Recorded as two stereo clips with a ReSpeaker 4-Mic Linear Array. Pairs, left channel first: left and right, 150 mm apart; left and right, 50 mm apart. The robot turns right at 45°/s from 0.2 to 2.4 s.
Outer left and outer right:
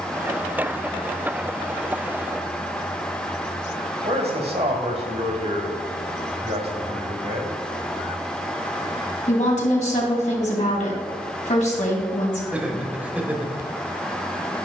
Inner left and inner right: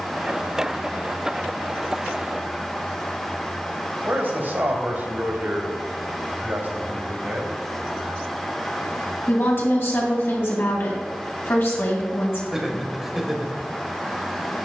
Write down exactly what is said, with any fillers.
Where's the Sawhorse Road here? You want to know several things about it. Firstly, once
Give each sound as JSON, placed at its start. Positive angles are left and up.
{"t": 4.0, "sound": "a man speaking", "side_deg": -45, "distance_m": 1.4}
{"t": 9.3, "sound": "a woman speaking", "side_deg": 55, "distance_m": 2.0}
{"t": 12.5, "sound": "laughter", "side_deg": -10, "distance_m": 1.0}